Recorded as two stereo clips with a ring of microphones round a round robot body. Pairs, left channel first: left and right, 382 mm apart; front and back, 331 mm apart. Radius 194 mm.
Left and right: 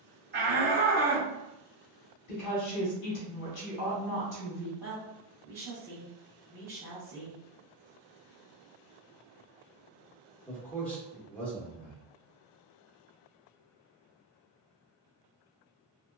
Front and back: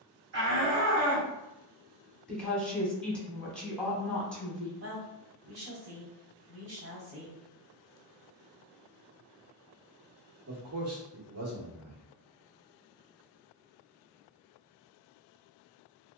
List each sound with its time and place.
0.3 s a shout: 145° right, 1.1 m
2.3 s a woman speaking: 85° left, 1.2 m
4.8 s a woman speaking: 170° right, 1.5 m
10.5 s a man speaking: 175° left, 1.1 m